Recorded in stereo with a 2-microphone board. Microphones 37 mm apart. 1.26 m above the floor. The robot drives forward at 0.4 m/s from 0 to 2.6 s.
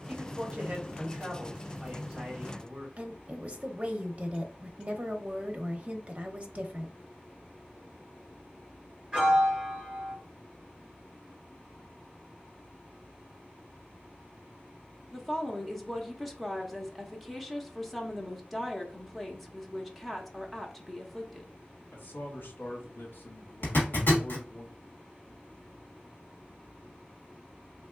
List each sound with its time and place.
0.1 s a man speaking: 50° right (ahead or behind), 0.9 m; by 2.9 s 25° right (ahead or behind), 1.7 m
3.0 s a woman speaking: 35° right (ahead or behind), 0.7 m
9.1 s a piano: 25° right (ahead or behind), 2 m
15.1 s a woman speaking: centre (ahead or behind), 0.8 m
21.9 s a man speaking: 75° left (ahead or behind), 0.9 m
23.6 s a zipper: 60° left (ahead or behind), 1.5 m